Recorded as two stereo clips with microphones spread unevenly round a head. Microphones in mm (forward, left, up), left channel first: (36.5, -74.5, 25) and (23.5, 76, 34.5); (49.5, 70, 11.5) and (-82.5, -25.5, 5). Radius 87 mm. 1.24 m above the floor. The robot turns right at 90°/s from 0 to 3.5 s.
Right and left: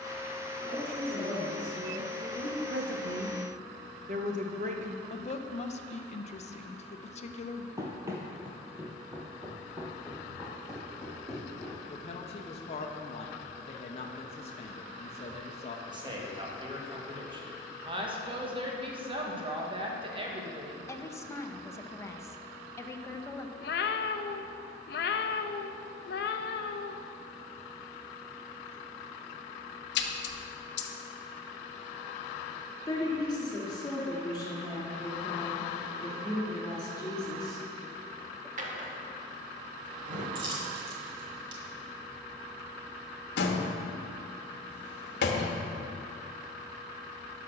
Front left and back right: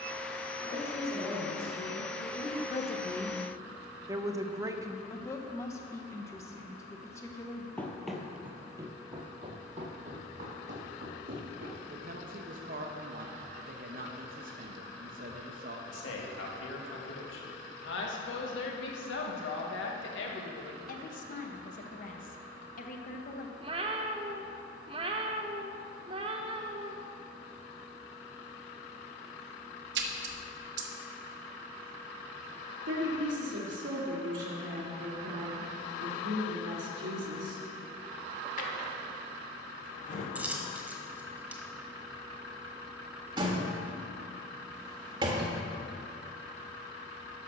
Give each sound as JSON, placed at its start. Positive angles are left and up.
{"t": 0.6, "sound": "a woman speaking", "azimuth_deg": 80, "distance_m": 4.5}
{"t": 2.7, "sound": "a woman speaking", "azimuth_deg": 70, "distance_m": 0.8}
{"t": 5.1, "sound": "a woman speaking", "azimuth_deg": -40, "distance_m": 0.8}
{"t": 7.8, "sound": "running footsteps", "azimuth_deg": 90, "distance_m": 1.3}
{"t": 11.9, "sound": "a woman speaking", "azimuth_deg": -125, "distance_m": 0.8}
{"t": 15.9, "sound": "a man speaking", "azimuth_deg": 35, "distance_m": 1.9}
{"t": 17.9, "sound": "a woman speaking", "azimuth_deg": 40, "distance_m": 1.8}
{"t": 20.9, "sound": "a woman speaking", "azimuth_deg": -15, "distance_m": 1.0}
{"t": 23.6, "sound": "a cat meowing", "azimuth_deg": -85, "distance_m": 0.6}
{"t": 29.9, "sound": "a splash", "azimuth_deg": -115, "distance_m": 0.8}
{"t": 32.9, "sound": "a woman speaking", "azimuth_deg": -155, "distance_m": 2.5}
{"t": 38.6, "sound": "a drawer", "azimuth_deg": 65, "distance_m": 1.4}
{"t": 40.4, "sound": "a dropped coin", "azimuth_deg": 135, "distance_m": 1.2}
{"t": 43.4, "sound": "a door slam", "azimuth_deg": -75, "distance_m": 1.2}